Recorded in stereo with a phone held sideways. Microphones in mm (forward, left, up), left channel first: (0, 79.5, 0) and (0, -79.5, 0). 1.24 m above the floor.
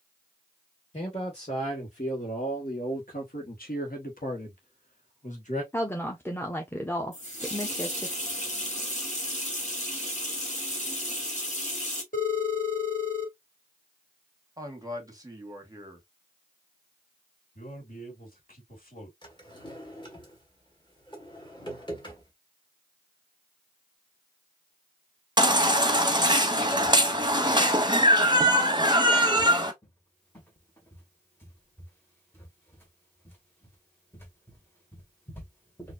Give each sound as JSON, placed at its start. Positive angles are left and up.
{"t": 0.9, "sound": "a man speaking", "side_deg": 35, "distance_m": 1.9}
{"t": 5.7, "sound": "a woman speaking", "side_deg": 15, "distance_m": 0.7}
{"t": 7.1, "sound": "a running tap", "side_deg": 45, "distance_m": 1.8}
{"t": 12.1, "sound": "a phone ringing", "side_deg": 60, "distance_m": 2.0}
{"t": 14.6, "sound": "a man speaking", "side_deg": -25, "distance_m": 1.5}
{"t": 17.6, "sound": "a man speaking", "side_deg": 60, "distance_m": 2.5}
{"t": 19.2, "sound": "a drawer", "side_deg": 30, "distance_m": 1.5}
{"t": 25.4, "sound": "a baby crying", "side_deg": -30, "distance_m": 0.7}
{"t": 29.8, "sound": "a cupboard door", "side_deg": 15, "distance_m": 1.5}